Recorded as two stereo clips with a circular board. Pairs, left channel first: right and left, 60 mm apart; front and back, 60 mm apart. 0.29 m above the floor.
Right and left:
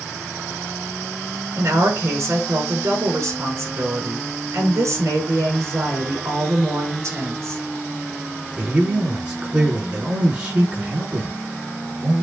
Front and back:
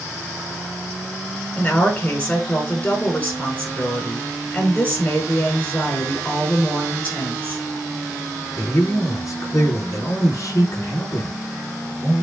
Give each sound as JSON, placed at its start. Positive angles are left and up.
{"t": 1.6, "sound": "a woman speaking", "azimuth_deg": 55, "distance_m": 4.0}
{"t": 8.6, "sound": "a man speaking", "azimuth_deg": 25, "distance_m": 5.0}